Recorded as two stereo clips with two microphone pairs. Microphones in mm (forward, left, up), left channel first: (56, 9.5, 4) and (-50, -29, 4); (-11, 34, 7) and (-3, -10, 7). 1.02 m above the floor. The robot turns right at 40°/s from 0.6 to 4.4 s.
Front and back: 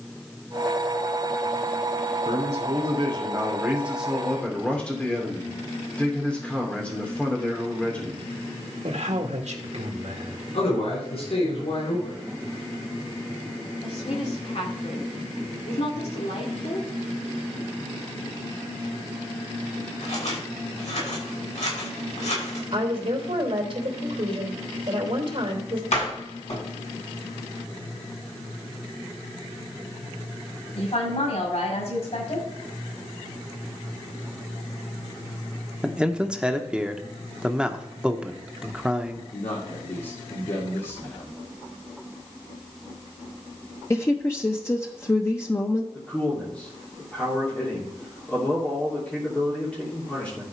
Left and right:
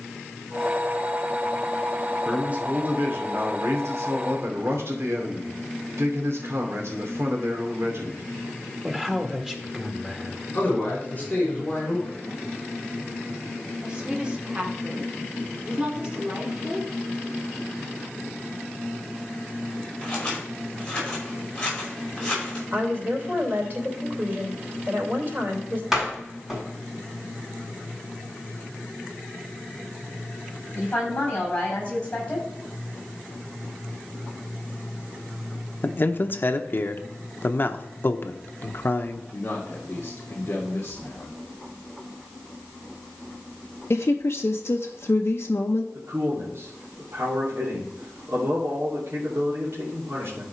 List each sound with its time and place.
2.2 s a man speaking: 145° right, 2.5 m; by 8.2 s 60° right, 2.5 m
8.8 s a man speaking: 155° right, 1.6 m
10.5 s a man speaking: 50° left, 4.5 m
13.8 s a woman speaking: 10° right, 2.5 m
20.0 s scissors: 30° left, 5.5 m
22.7 s a woman speaking: 120° right, 3 m
25.9 s a door slam: 5° left, 5 m
30.8 s a woman speaking: 40° left, 6 m
35.8 s a man speaking: 120° left, 0.8 m
39.3 s a man speaking: 50° left, 1.7 m
43.9 s a woman speaking: 85° left, 0.6 m
45.9 s a man speaking: 60° right, 3 m